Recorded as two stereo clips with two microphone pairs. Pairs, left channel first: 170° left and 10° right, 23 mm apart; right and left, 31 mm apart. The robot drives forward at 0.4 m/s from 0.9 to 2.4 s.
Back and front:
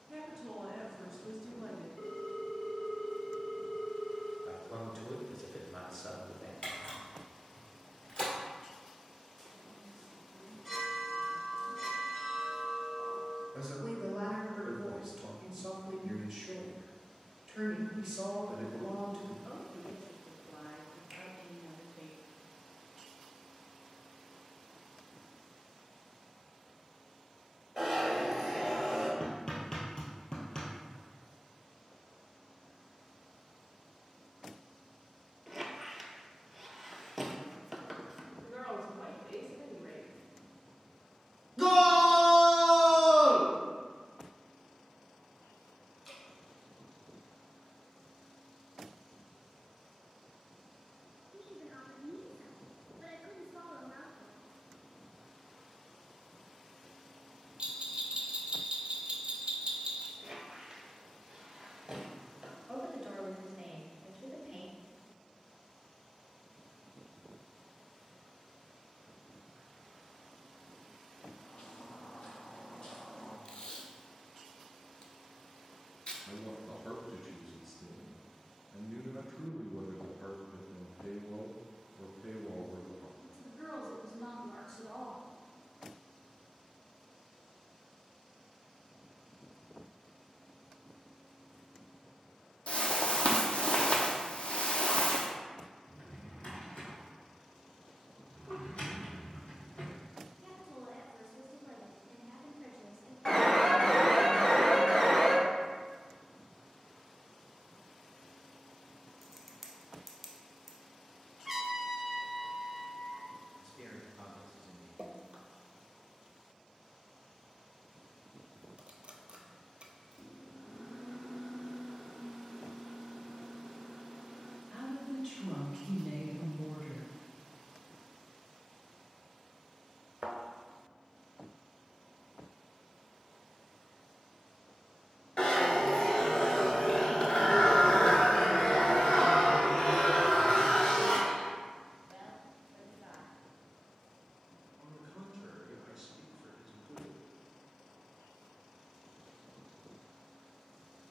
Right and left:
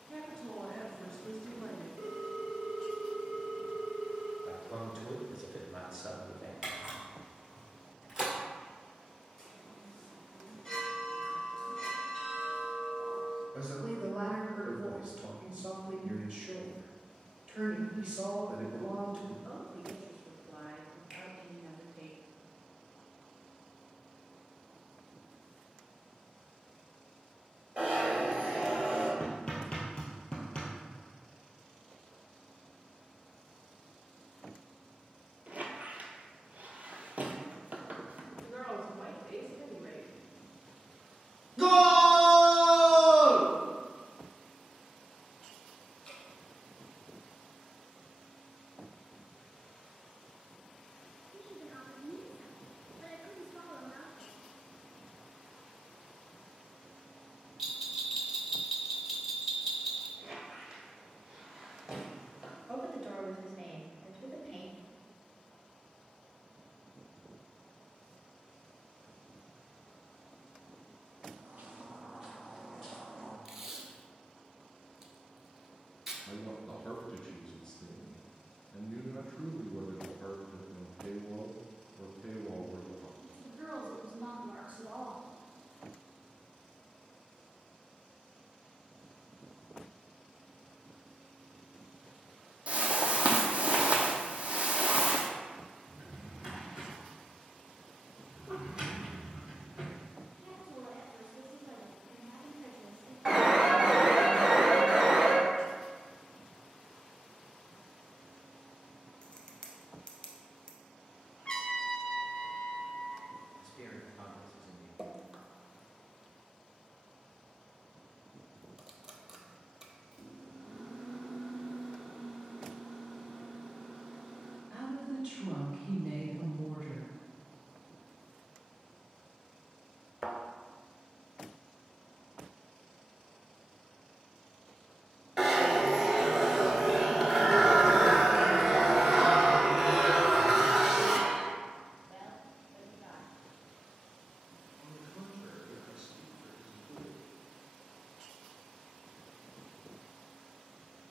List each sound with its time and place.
0.1 s a woman speaking: 50° right, 1.4 m; by 1.9 s 85° right, 1.4 m
2.0 s a ringtone: 105° left, 0.9 m; by 4.3 s 115° left, 0.9 m
4.5 s a man speaking: 130° left, 1.1 m
6.6 s a camera shutter: 165° left, 1.6 m
9.4 s a chime: 145° right, 1.6 m
13.5 s a man speaking: 80° left, 2.0 m
19.4 s a woman speaking: 170° left, 1.4 m
21.1 s a finger snap: 65° left, 1.0 m
27.8 s a zipper: 85° left, 1.8 m
29.2 s hammering: 140° right, 1.8 m
35.5 s a squeak: 70° left, 0.6 m
38.4 s a woman speaking: 115° left, 1.1 m
41.6 s a shout: 45° left, 1.1 m
46.0 s dripping: 130° right, 1.3 m
51.3 s a woman speaking: 10° right, 1.3 m
57.6 s a bell: 20° left, 0.7 m
60.2 s a squeak: 40° left, 1.3 m
62.7 s a woman speaking: 45° left, 1.3 m
71.4 s footsteps: 105° left, 0.5 m; by 73.3 s 175° right, 2 m
73.5 s tape being pulled: 165° left, 0.6 m
76.3 s a man speaking: 110° right, 1.1 m
83.2 s a woman speaking: 110° left, 1.9 m
92.7 s a whoosh: 140° left, 0.7 m
95.9 s a drawer: 155° left, 1.8 m
100.4 s a woman speaking: 130° left, 1.9 m
103.2 s an alarm: 160° left, 1.2 m
109.2 s a crack: 105° right, 0.9 m
111.5 s a trumpet: 75° right, 0.5 m
113.6 s a man speaking: 175° left, 1.2 m
115.0 s dripping: 20° left, 0.5 m
120.1 s a microwave: 55° left, 1.2 m
124.7 s a woman speaking: 130° left, 1.9 m
130.2 s a thud: 5° left, 1.1 m
135.4 s a zipper: 165° left, 0.6 m
142.1 s a woman speaking: 35° left, 1.5 m
144.8 s a man speaking: 60° left, 1.2 m